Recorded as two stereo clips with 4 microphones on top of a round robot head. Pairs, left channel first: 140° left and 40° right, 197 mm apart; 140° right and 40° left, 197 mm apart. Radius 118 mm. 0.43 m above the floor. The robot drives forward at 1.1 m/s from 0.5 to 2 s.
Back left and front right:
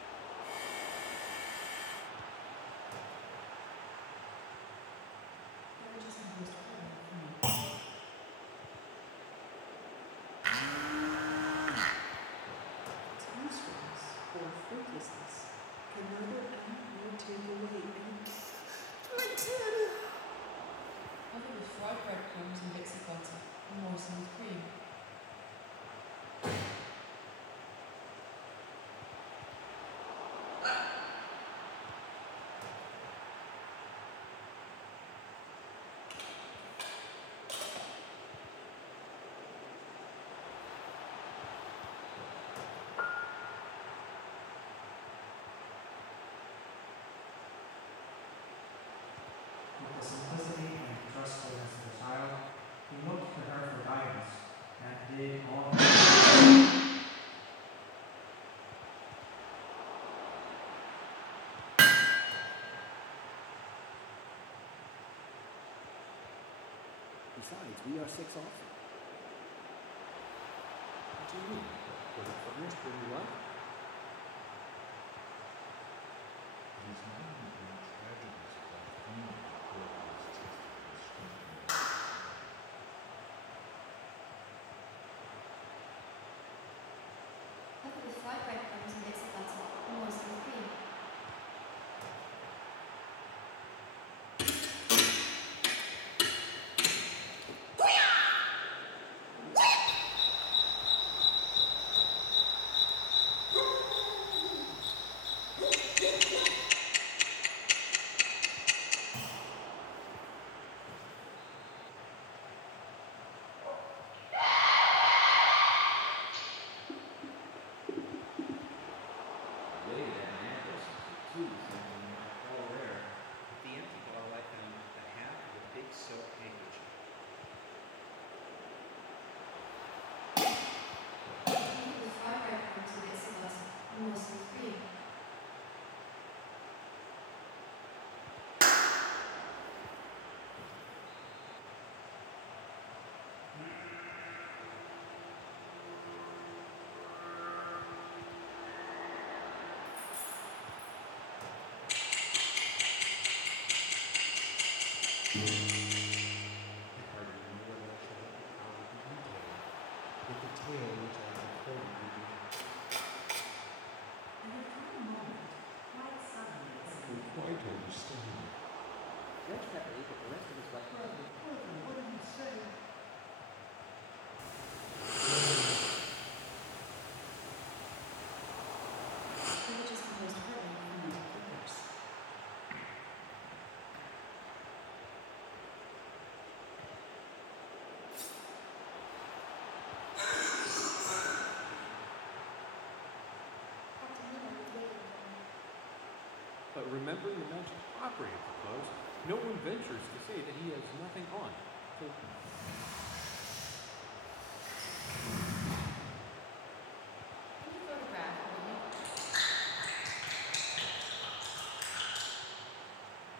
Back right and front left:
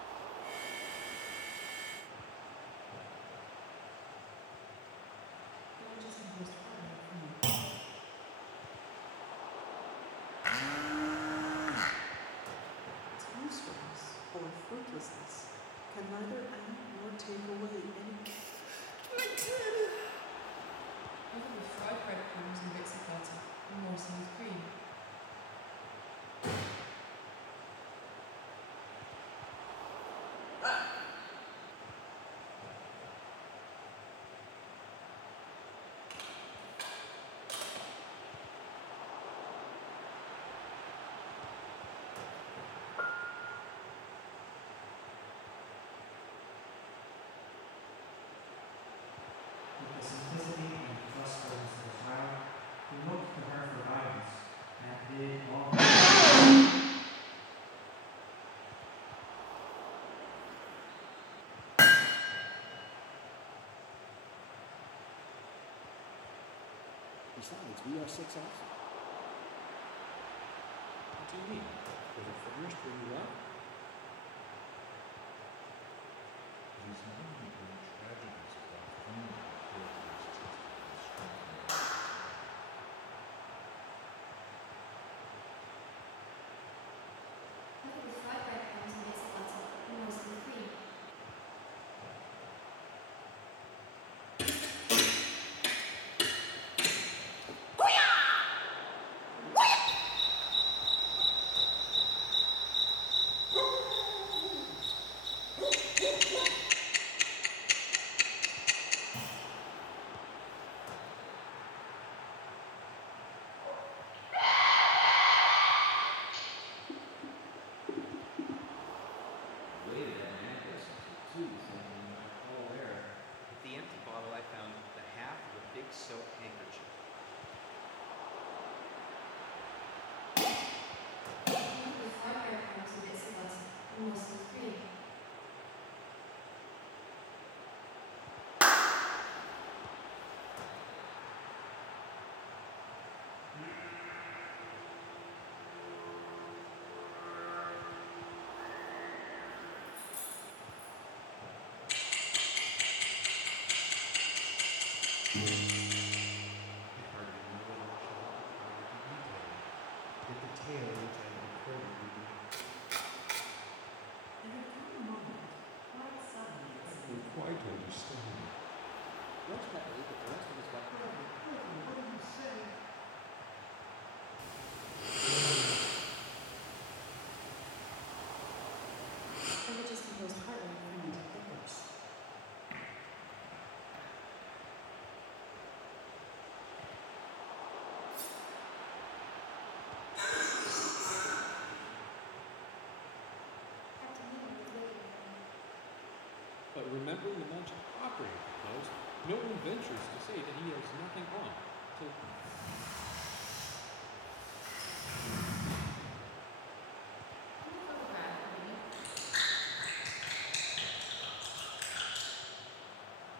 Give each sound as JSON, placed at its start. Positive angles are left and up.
{"t": 5.8, "sound": "a woman speaking", "azimuth_deg": -30, "distance_m": 3.5}
{"t": 7.4, "sound": "a clunk", "azimuth_deg": 35, "distance_m": 0.9}
{"t": 10.4, "sound": "a blender", "azimuth_deg": -65, "distance_m": 0.7}
{"t": 13.1, "sound": "a woman speaking", "azimuth_deg": -75, "distance_m": 1.6}
{"t": 18.2, "sound": "a sneeze", "azimuth_deg": 25, "distance_m": 1.1}
{"t": 21.3, "sound": "a woman speaking", "azimuth_deg": -100, "distance_m": 2.5}
{"t": 26.4, "sound": "a gunshot", "azimuth_deg": -125, "distance_m": 5.0}
{"t": 30.6, "sound": "a shout", "azimuth_deg": -65, "distance_m": 2.0}
{"t": 36.1, "sound": "crushing", "azimuth_deg": 10, "distance_m": 2.5}
{"t": 43.0, "sound": "a piano", "azimuth_deg": 145, "distance_m": 0.8}
{"t": 49.8, "sound": "a man speaking", "azimuth_deg": -170, "distance_m": 3.0}
{"t": 55.7, "sound": "a scream", "azimuth_deg": -55, "distance_m": 3.0}
{"t": 61.8, "sound": "hammering", "azimuth_deg": -65, "distance_m": 0.5}
{"t": 67.4, "sound": "a man speaking", "azimuth_deg": -150, "distance_m": 0.8}
{"t": 71.2, "sound": "a man speaking", "azimuth_deg": 25, "distance_m": 1.4}
{"t": 76.8, "sound": "a man speaking", "azimuth_deg": -90, "distance_m": 1.6}
{"t": 81.7, "sound": "a clap", "azimuth_deg": 160, "distance_m": 1.5}
{"t": 87.8, "sound": "a woman speaking", "azimuth_deg": -130, "distance_m": 4.0}
{"t": 94.4, "sound": "a thud", "azimuth_deg": 160, "distance_m": 1.3}
{"t": 97.8, "sound": "a shout", "azimuth_deg": -60, "distance_m": 1.4}
{"t": 99.9, "sound": "a dog barking", "azimuth_deg": 130, "distance_m": 1.2}
{"t": 105.7, "sound": "ticking", "azimuth_deg": -175, "distance_m": 0.7}
{"t": 109.1, "sound": "a clunk", "azimuth_deg": -40, "distance_m": 3.0}
{"t": 113.6, "sound": "a scream", "azimuth_deg": -100, "distance_m": 6.5}
{"t": 116.9, "sound": "boiling", "azimuth_deg": -125, "distance_m": 1.3}
{"t": 119.7, "sound": "a man speaking", "azimuth_deg": -135, "distance_m": 5.5}
{"t": 123.5, "sound": "a man speaking", "azimuth_deg": -55, "distance_m": 1.4}
{"t": 130.4, "sound": "an alarm", "azimuth_deg": -110, "distance_m": 2.5}
{"t": 131.8, "sound": "a woman speaking", "azimuth_deg": -165, "distance_m": 4.0}
{"t": 138.6, "sound": "a clap", "azimuth_deg": -40, "distance_m": 0.7}
{"t": 143.4, "sound": "singing", "azimuth_deg": -45, "distance_m": 3.5}
{"t": 149.8, "sound": "keys jangling", "azimuth_deg": -150, "distance_m": 6.0}
{"t": 151.9, "sound": "ticking", "azimuth_deg": -160, "distance_m": 2.5}
{"t": 155.3, "sound": "a piano", "azimuth_deg": -105, "distance_m": 5.5}
{"t": 156.9, "sound": "a man speaking", "azimuth_deg": 80, "distance_m": 1.3}
{"t": 162.5, "sound": "chopping", "azimuth_deg": 10, "distance_m": 0.9}
{"t": 164.4, "sound": "a woman speaking", "azimuth_deg": -15, "distance_m": 4.0}
{"t": 166.8, "sound": "a man speaking", "azimuth_deg": 0, "distance_m": 1.6}
{"t": 169.5, "sound": "a man speaking", "azimuth_deg": 65, "distance_m": 1.3}
{"t": 170.9, "sound": "a man speaking", "azimuth_deg": -140, "distance_m": 3.0}
{"t": 174.4, "sound": "snoring", "azimuth_deg": -150, "distance_m": 1.7}
{"t": 179.7, "sound": "a woman speaking", "azimuth_deg": -35, "distance_m": 2.0}
{"t": 182.7, "sound": "typing on a keyboard", "azimuth_deg": -25, "distance_m": 4.5}
{"t": 188.1, "sound": "cutlery clinking", "azimuth_deg": 50, "distance_m": 1.8}
{"t": 190.2, "sound": "a cough", "azimuth_deg": -155, "distance_m": 4.5}
{"t": 194.0, "sound": "a woman speaking", "azimuth_deg": -160, "distance_m": 1.8}
{"t": 196.8, "sound": "a man speaking", "azimuth_deg": -115, "distance_m": 1.1}
{"t": 202.2, "sound": "a sliding door", "azimuth_deg": -110, "distance_m": 5.0}
{"t": 207.6, "sound": "a woman speaking", "azimuth_deg": -130, "distance_m": 2.5}
{"t": 208.9, "sound": "chewing", "azimuth_deg": -145, "distance_m": 3.0}